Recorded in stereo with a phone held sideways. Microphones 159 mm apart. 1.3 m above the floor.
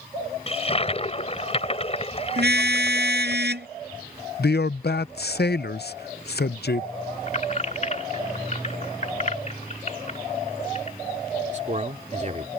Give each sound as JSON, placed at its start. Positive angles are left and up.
{"t": 0.5, "sound": "a toilet flushing", "side_deg": 40}
{"t": 2.4, "sound": "a car horn", "side_deg": -85}
{"t": 4.4, "sound": "a man speaking", "side_deg": 75}
{"t": 7.3, "sound": "keys jangling", "side_deg": 45}
{"t": 11.5, "sound": "a man speaking", "side_deg": -45}